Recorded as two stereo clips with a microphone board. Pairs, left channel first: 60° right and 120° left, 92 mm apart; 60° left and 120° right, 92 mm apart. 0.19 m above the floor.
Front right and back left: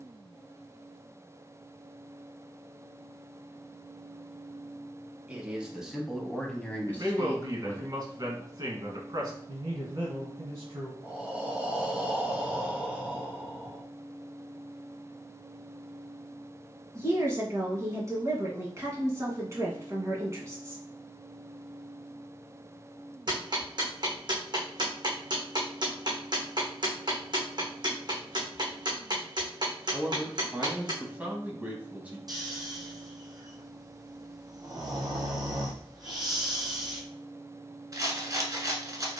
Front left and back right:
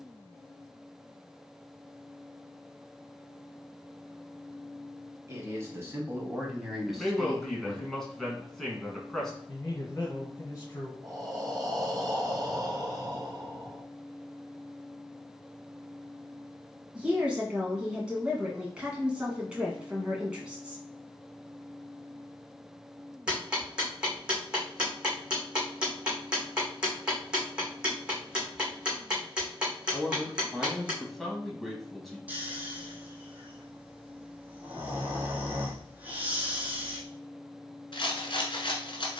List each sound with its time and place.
5.3 s a man speaking: 165° right, 1.4 m; by 7.9 s 5° right, 1.4 m
6.9 s a man speaking: 145° left, 1.5 m
9.5 s a man speaking: 95° left, 2.5 m
11.0 s breathing: 165° right, 0.8 m
16.9 s a woman speaking: 165° left, 1.9 m
23.3 s ticking: 160° left, 2.5 m
29.9 s a man speaking: 140° left, 1.1 m
32.3 s snoring: 165° left, 1.3 m
37.9 s a rattle: 70° left, 1.1 m